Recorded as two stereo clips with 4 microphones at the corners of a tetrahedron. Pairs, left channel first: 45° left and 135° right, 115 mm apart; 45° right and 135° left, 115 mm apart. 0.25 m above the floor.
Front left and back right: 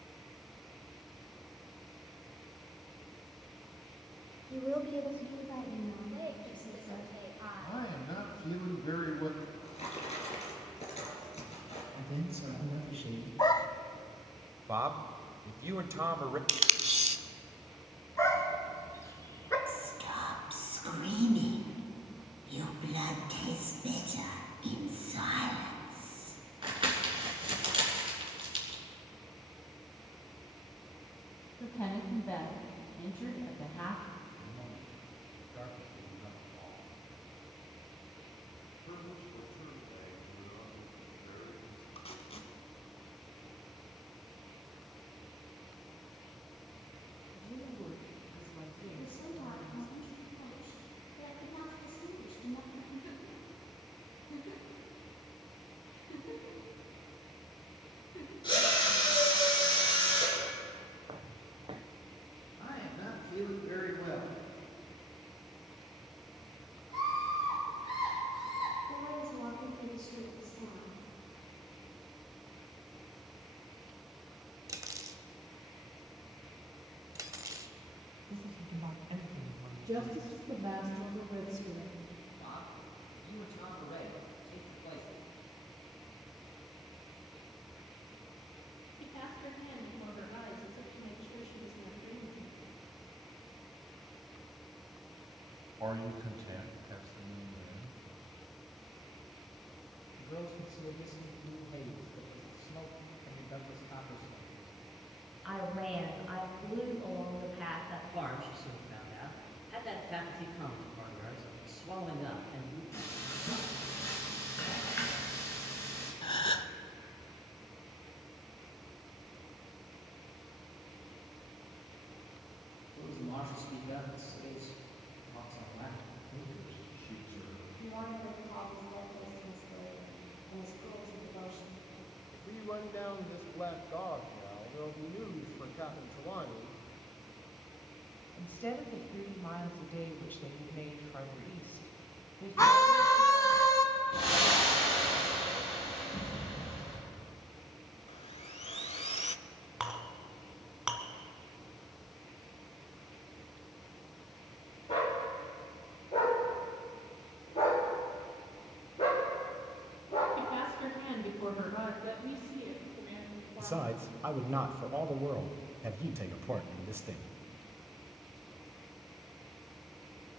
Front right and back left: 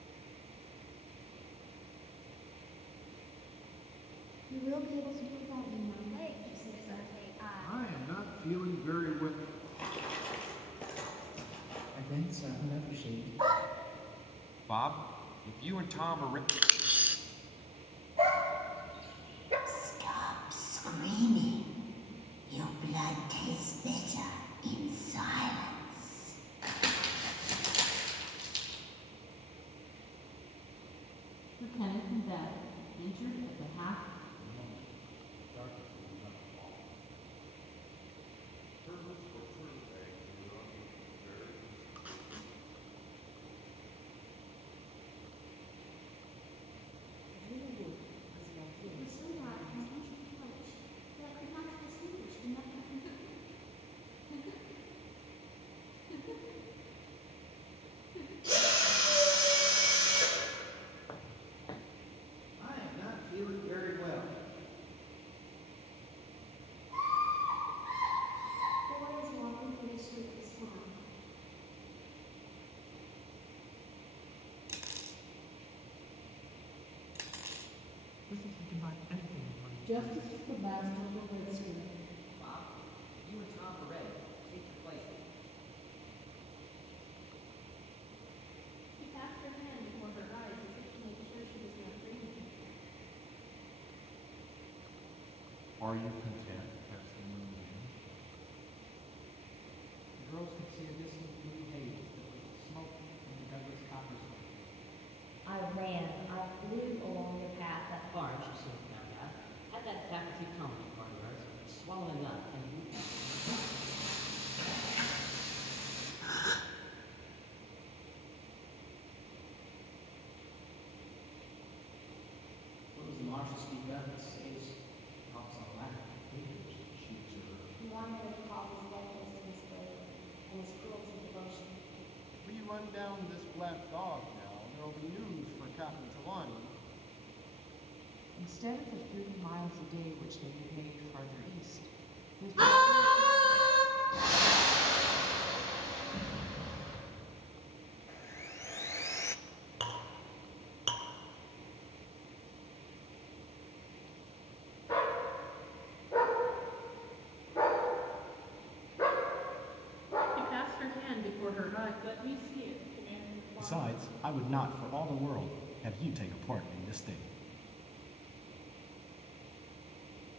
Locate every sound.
4.5 s a woman speaking: 165° left, 1.2 m; by 7.1 s 85° left, 3.5 m
6.1 s a woman speaking: 160° right, 1.5 m
7.6 s a man speaking: 20° left, 1.4 m
9.4 s a drawer: 35° left, 3 m
11.9 s a man speaking: 160° right, 4 m
13.4 s a dog barking: 95° left, 0.6 m
14.7 s a man speaking: 110° right, 1.1 m
16.5 s tape being pulled: 150° right, 0.6 m
18.2 s a dog barking: 110° left, 1.7 m
19.7 s whispering: 170° right, 3.5 m
26.6 s crumpling: 175° right, 3.5 m
31.6 s a woman speaking: 20° right, 1.9 m
34.4 s a man speaking: 125° left, 4.5 m
38.9 s a man speaking: 15° left, 3.5 m
42.0 s tape being pulled: 60° left, 1.7 m
47.3 s a woman speaking: 120° left, 2.5 m
48.9 s a woman speaking: 25° left, 2.5 m
52.7 s a giggle: straight ahead, 4.5 m
58.4 s a drill: 90° left, 4 m
61.1 s footsteps: 95° right, 1.3 m
62.6 s a man speaking: 105° left, 6 m
66.9 s a scream: 80° left, 6 m
68.9 s a woman speaking: 95° left, 6.5 m
74.7 s cutlery clinking: 175° right, 0.9 m
78.3 s a man speaking: 140° right, 2 m
79.8 s a woman speaking: 170° left, 4 m
82.4 s a man speaking: 50° left, 7.5 m
89.0 s a woman speaking: 20° left, 6 m
95.8 s a man speaking: 175° right, 1.8 m
100.2 s a man speaking: 20° left, 1.6 m
105.5 s a woman speaking: 140° left, 4 m
108.1 s a man speaking: 135° left, 5.5 m
112.9 s frying: 110° left, 3.5 m
116.2 s a gasp: 10° left, 0.7 m
123.0 s a man speaking: 30° left, 6.5 m
126.3 s a man speaking: 25° right, 4.5 m
127.8 s a woman speaking: 45° left, 7.5 m
132.3 s a man speaking: 65° left, 1.2 m
138.3 s a woman speaking: 110° left, 1.4 m
142.6 s a scream: 105° left, 2.5 m
144.1 s breathing: 80° left, 5.5 m
148.1 s sawing: 20° left, 0.5 m
149.8 s a clink: 140° left, 1.4 m
154.9 s a dog barking: 15° left, 5.5 m
160.4 s a woman speaking: 35° left, 3.5 m
162.0 s a woman speaking: 160° left, 5 m
163.6 s a man speaking: 160° right, 1.0 m